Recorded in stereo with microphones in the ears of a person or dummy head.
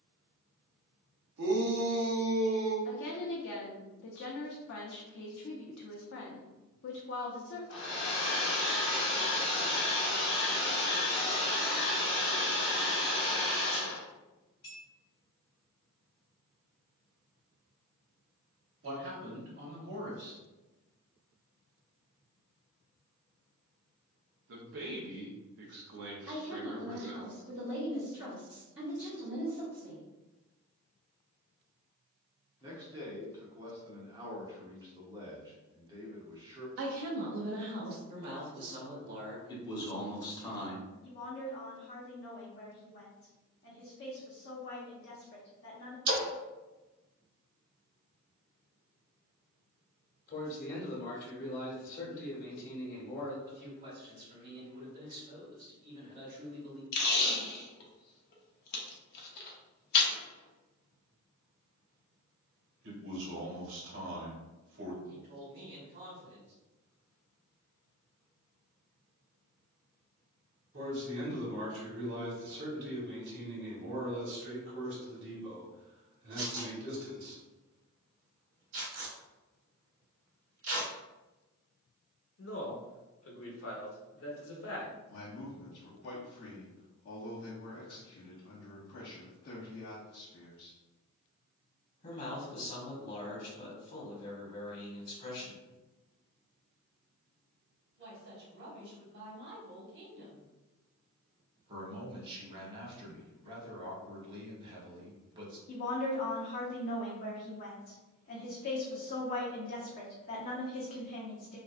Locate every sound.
1.4 s a shout: 55° right (ahead or behind), 0.6 m; by 2.8 s 75° right (ahead or behind), 1.1 m
2.9 s a woman speaking: 60° left (ahead or behind), 0.6 m
7.7 s a hair dryer: 65° left (ahead or behind), 0.6 m
14.6 s a clink: 35° left (ahead or behind), 1.0 m
18.8 s a man speaking: 65° right (ahead or behind), 1.1 m
24.5 s a man speaking: 55° right (ahead or behind), 0.6 m
26.3 s a woman speaking: 25° right (ahead or behind), 0.8 m
32.6 s a man speaking: 20° right (ahead or behind), 0.8 m
36.8 s a woman speaking: 50° right (ahead or behind), 0.5 m
38.1 s a man speaking: 50° right (ahead or behind), 0.9 m
39.5 s a man speaking: 25° left (ahead or behind), 0.9 m
41.0 s a woman speaking: 55° left (ahead or behind), 0.9 m
46.1 s a splash: 50° right (ahead or behind), 1.4 m
50.3 s a man speaking: 45° left (ahead or behind), 0.9 m
53.5 s a man speaking: 35° right (ahead or behind), 1.3 m
56.9 s tape being pulled: 65° left (ahead or behind), 0.6 m
62.8 s a man speaking: 70° right (ahead or behind), 1.1 m
65.0 s a man speaking: 45° right (ahead or behind), 1.4 m
70.7 s a man speaking: 65° right (ahead or behind), 1.3 m
76.4 s tearing paper: 70° right (ahead or behind), 1.1 m
82.4 s a man speaking: 80° left, 0.8 m
85.1 s a man speaking: 60° left (ahead or behind), 0.7 m
92.0 s a man speaking: 40° left (ahead or behind), 1.3 m
98.0 s a woman speaking: 60° right (ahead or behind), 1.4 m
101.7 s a man speaking: 25° right (ahead or behind), 0.9 m
105.7 s a woman speaking: 45° left (ahead or behind), 0.7 m